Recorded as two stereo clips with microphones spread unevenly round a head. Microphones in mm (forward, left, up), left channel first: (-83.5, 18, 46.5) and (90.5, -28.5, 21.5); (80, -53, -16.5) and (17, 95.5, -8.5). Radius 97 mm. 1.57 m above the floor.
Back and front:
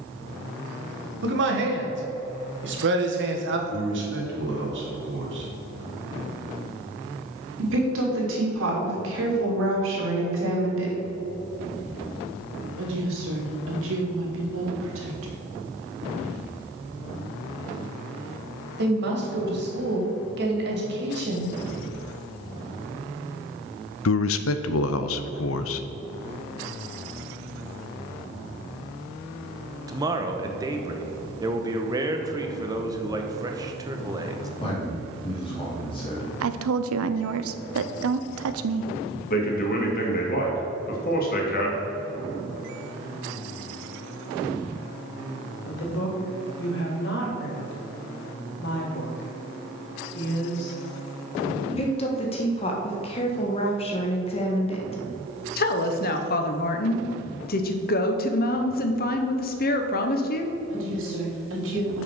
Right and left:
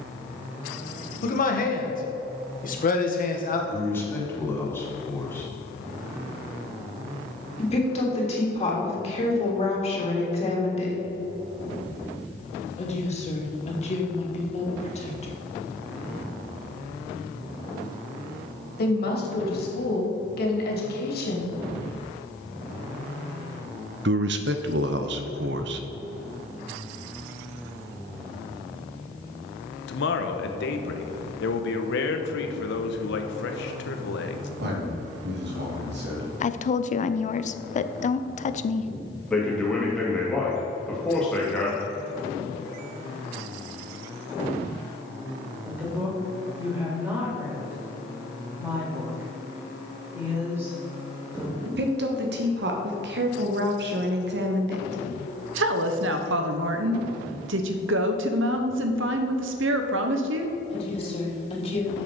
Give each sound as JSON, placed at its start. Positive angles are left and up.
{"t": 1.2, "sound": "a man speaking", "azimuth_deg": -30, "distance_m": 1.9}
{"t": 3.7, "sound": "a man speaking", "azimuth_deg": 10, "distance_m": 3.0}
{"t": 7.6, "sound": "a woman speaking", "azimuth_deg": -15, "distance_m": 3.0}
{"t": 12.8, "sound": "a woman speaking", "azimuth_deg": -20, "distance_m": 2.5}
{"t": 18.8, "sound": "a woman speaking", "azimuth_deg": -45, "distance_m": 2.5}
{"t": 24.1, "sound": "a man speaking", "azimuth_deg": 150, "distance_m": 0.6}
{"t": 29.9, "sound": "a man speaking", "azimuth_deg": -90, "distance_m": 1.0}
{"t": 34.6, "sound": "a man speaking", "azimuth_deg": 100, "distance_m": 3.0}
{"t": 36.4, "sound": "a woman speaking", "azimuth_deg": -20, "distance_m": 0.6}
{"t": 39.3, "sound": "a man speaking", "azimuth_deg": -155, "distance_m": 2.0}
{"t": 45.6, "sound": "a woman speaking", "azimuth_deg": -170, "distance_m": 2.5}
{"t": 51.6, "sound": "a woman speaking", "azimuth_deg": 105, "distance_m": 1.3}
{"t": 55.6, "sound": "a woman speaking", "azimuth_deg": 120, "distance_m": 1.0}
{"t": 60.7, "sound": "a woman speaking", "azimuth_deg": -15, "distance_m": 3.5}